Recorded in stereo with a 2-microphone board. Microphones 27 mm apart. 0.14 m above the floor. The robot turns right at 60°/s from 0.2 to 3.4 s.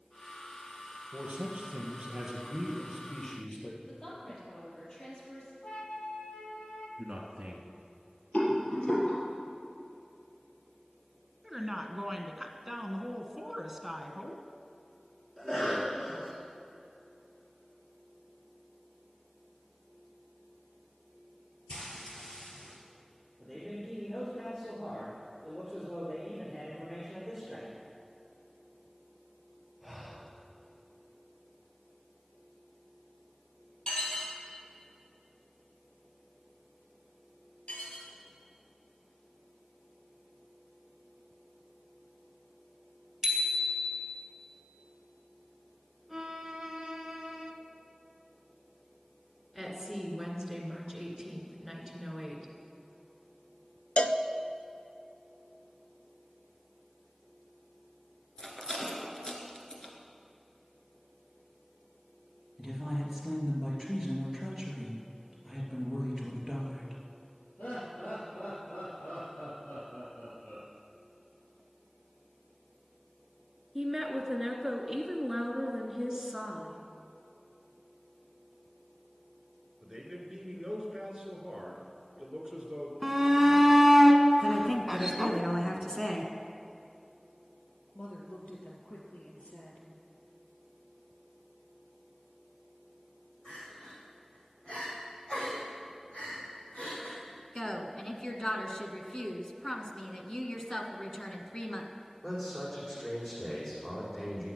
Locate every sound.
1.1 s a man speaking: 105° right, 3 m; by 3.8 s 30° left, 3 m
3.9 s a woman speaking: 25° left (ahead or behind), 4 m
5.6 s a flute: 50° left (ahead or behind), 1.0 m
7.0 s a man speaking: 30° right (ahead or behind), 1.4 m
8.3 s a rattle: 55° left (ahead or behind), 4 m
11.4 s a woman speaking: 15° right (ahead or behind), 1.1 m
15.4 s a cough: 15° left (ahead or behind), 2 m
21.7 s frying: 30° left (ahead or behind), 3.5 m
23.4 s a man speaking: 5° left (ahead or behind), 3.5 m
29.8 s breathing: 5° left (ahead or behind), 1.8 m
33.9 s dishes clattering: 40° left (ahead or behind), 3 m
37.7 s dishes clattering: 55° left (ahead or behind), 2 m
43.2 s a bicycle bell: 20° right (ahead or behind), 2 m
46.1 s a violin: 30° right (ahead or behind), 0.9 m
49.5 s a woman speaking: 20° right (ahead or behind), 2 m
54.0 s a cowbell: 55° left (ahead or behind), 0.6 m
58.4 s a rattle: 30° left (ahead or behind), 1.7 m
62.6 s a woman speaking: 5° right (ahead or behind), 3 m
67.6 s laughter: 65° left (ahead or behind), 3.5 m
73.8 s a woman speaking: 20° right (ahead or behind), 1.5 m
79.8 s a man speaking: 35° right (ahead or behind), 2 m
83.0 s a shout: 15° right (ahead or behind), 1.1 m
84.4 s a woman speaking: 25° left (ahead or behind), 1.2 m
88.0 s a woman speaking: 60° left (ahead or behind), 2.5 m
93.5 s crying: 55° left (ahead or behind), 4.5 m
97.5 s a woman speaking: 25° left (ahead or behind), 1.1 m
102.2 s a man speaking: 15° left (ahead or behind), 6 m